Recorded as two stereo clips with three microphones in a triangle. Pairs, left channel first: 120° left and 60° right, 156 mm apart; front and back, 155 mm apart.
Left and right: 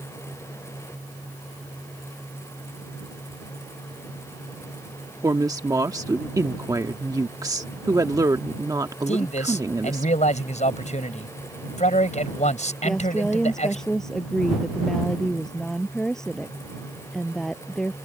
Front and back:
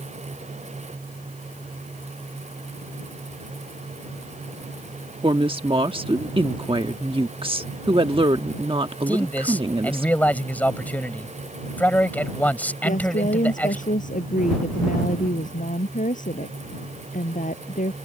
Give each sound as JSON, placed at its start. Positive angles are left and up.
{"t": 5.2, "sound": "a woman speaking", "azimuth_deg": -125}
{"t": 9.1, "sound": "a man speaking", "azimuth_deg": 80}
{"t": 12.8, "sound": "a woman speaking", "azimuth_deg": 35}